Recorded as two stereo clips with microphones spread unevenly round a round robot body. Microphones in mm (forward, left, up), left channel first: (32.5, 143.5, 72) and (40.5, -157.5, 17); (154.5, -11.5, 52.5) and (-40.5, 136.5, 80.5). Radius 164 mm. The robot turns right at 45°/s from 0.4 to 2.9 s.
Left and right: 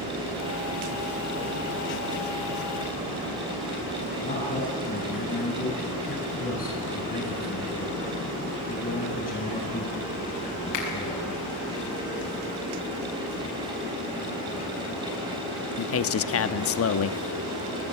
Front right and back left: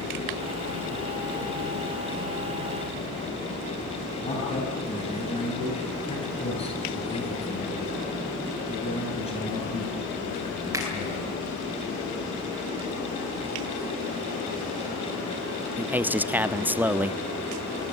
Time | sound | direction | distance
4.2 | a man speaking | 30° left | 8.5 m
10.7 | a finger snap | 65° left | 5 m
15.8 | a man speaking | 55° left | 1.0 m